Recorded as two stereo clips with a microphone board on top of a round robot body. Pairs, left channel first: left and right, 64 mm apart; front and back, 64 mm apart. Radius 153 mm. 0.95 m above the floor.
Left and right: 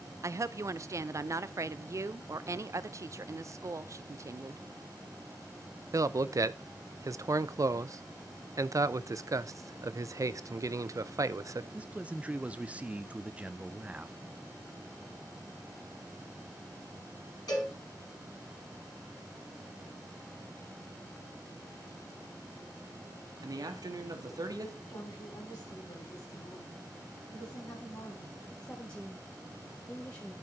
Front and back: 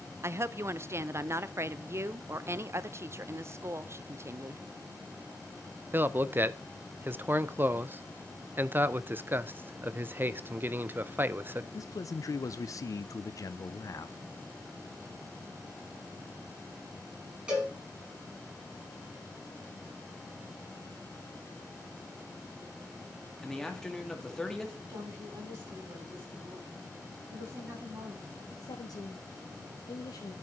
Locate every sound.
0.2 s a woman speaking: 130° right, 0.5 m
5.9 s a man speaking: 120° right, 0.7 m
11.7 s a man speaking: 20° right, 0.6 m
17.5 s a cowbell: 105° left, 9 m
23.4 s a man speaking: 80° right, 1.9 m
24.9 s a woman speaking: 120° left, 8 m
28.6 s a woman speaking: 15° left, 1.4 m